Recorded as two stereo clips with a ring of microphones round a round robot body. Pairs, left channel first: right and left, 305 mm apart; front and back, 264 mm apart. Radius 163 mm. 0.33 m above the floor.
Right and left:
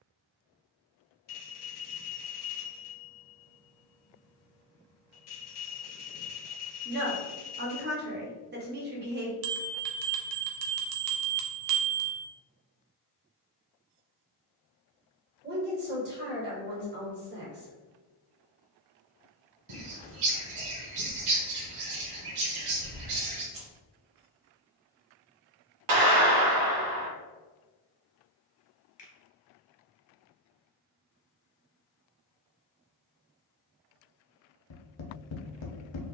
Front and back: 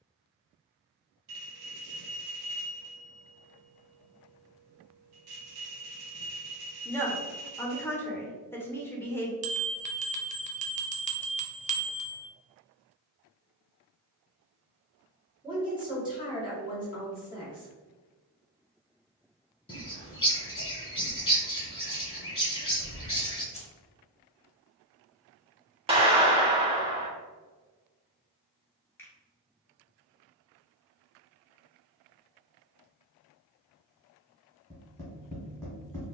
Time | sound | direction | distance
1.3 | a bell | 135° right | 0.6 m
6.8 | a woman speaking | 75° left | 0.9 m
9.4 | a bell | 115° left | 0.6 m
15.4 | a woman speaking | 120° left | 1.7 m
19.7 | a bird | 70° left | 1.8 m
23.5 | keys jangling | 65° left | 1.5 m
25.9 | a clap | 110° left | 1.8 m
29.0 | a finger snap | 70° right | 0.8 m
34.7 | tapping | 80° right | 0.8 m